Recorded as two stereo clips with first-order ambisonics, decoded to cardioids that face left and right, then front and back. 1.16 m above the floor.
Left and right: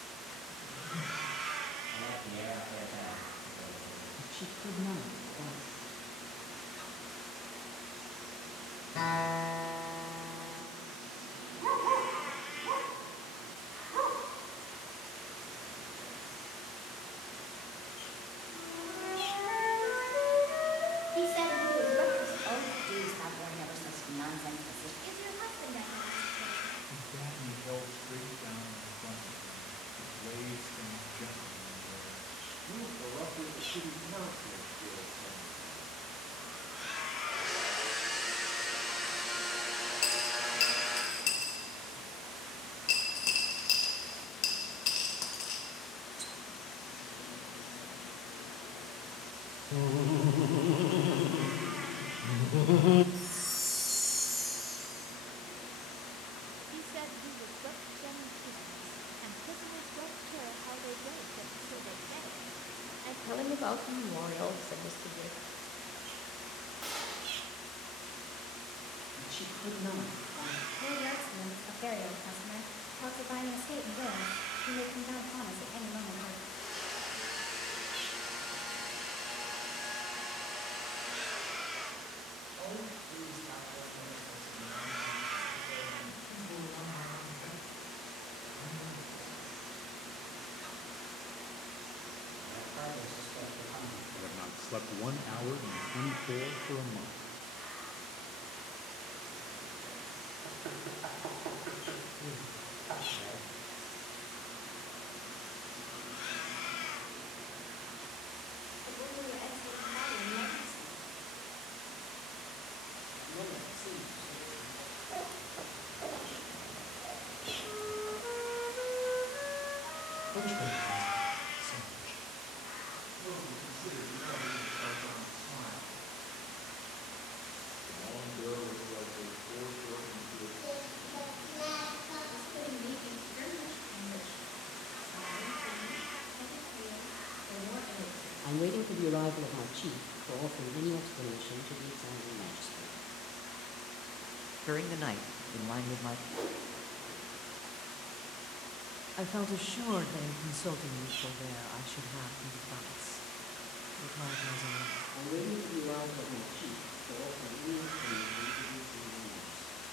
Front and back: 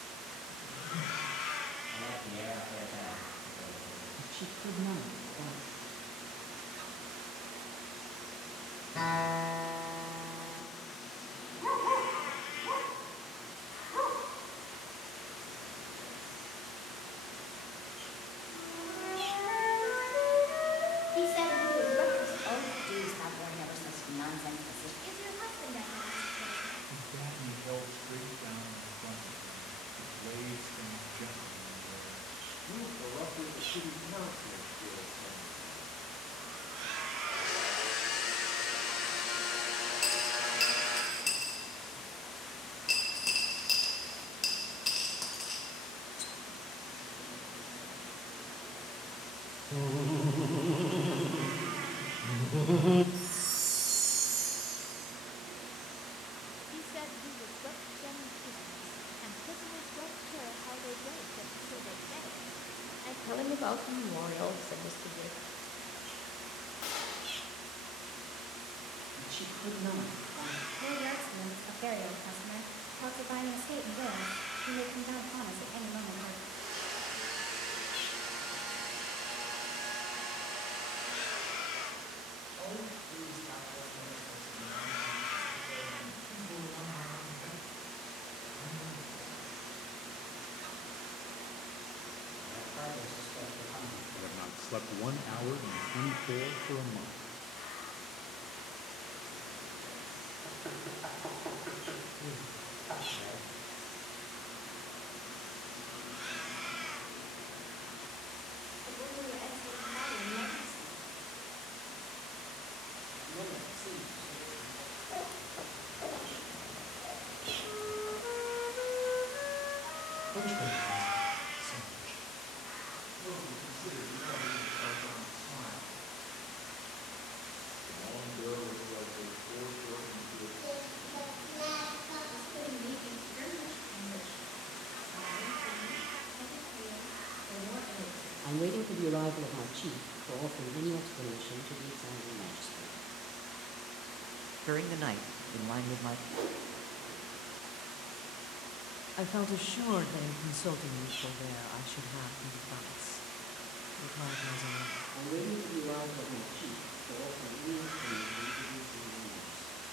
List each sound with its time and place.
0.5 s a whoosh: 15° left, 0.7 m
1.9 s a man speaking: 85° right, 5.5 m
4.2 s a woman speaking: 160° left, 0.8 m
8.9 s a guitar: 70° left, 5.5 m
11.6 s a dog barking: 85° right, 2.5 m
18.5 s a flute: 35° left, 6 m
21.1 s a woman speaking: 50° right, 4.5 m
22.4 s a woman speaking: 35° right, 3 m
25.0 s a woman speaking: 100° right, 1.7 m
26.9 s a man speaking: 155° left, 1.5 m
32.6 s a man speaking: 35° right, 1.9 m
37.2 s a blender: 5° left, 2 m
40.0 s a dropped coin: 75° left, 2.5 m
46.2 s cutlery clinking: 20° right, 0.9 m
49.7 s laughter: 90° left, 0.5 m
53.1 s a chime: 175° left, 1.7 m
56.7 s a woman speaking: 70° right, 0.6 m
63.3 s a woman speaking: 40° left, 1.0 m
66.8 s a gunshot: 5° right, 3.5 m
69.2 s a woman speaking: 150° left, 3 m
70.8 s a woman speaking: 155° left, 1.5 m
76.4 s a blender: 170° left, 5.5 m
82.6 s a woman speaking: 125° right, 4 m
86.2 s a man speaking: 95° left, 3.5 m
92.4 s a man speaking: 90° right, 5.5 m
94.1 s a man speaking: 30° left, 0.7 m
100.5 s knocking: 100° right, 1.8 m
102.2 s a man speaking: 20° left, 4 m
108.9 s a woman speaking: 70° left, 3.5 m
113.2 s a man speaking: 105° left, 3.5 m
115.1 s a cat meowing: 45° right, 1.0 m
117.6 s a flute: 15° left, 0.8 m
120.3 s a man speaking: 105° left, 3.5 m
123.2 s a man speaking: 90° right, 7 m
127.9 s a man speaking: 45° left, 4 m
130.6 s singing: 160° left, 4.5 m
132.3 s a woman speaking: 100° left, 5.5 m
138.4 s a woman speaking: 115° left, 0.9 m
144.7 s a man speaking: 150° left, 0.5 m
146.3 s a whoosh: 175° right, 2.0 m
149.2 s a woman speaking: 10° left, 0.8 m
155.1 s a woman speaking: 135° left, 2.5 m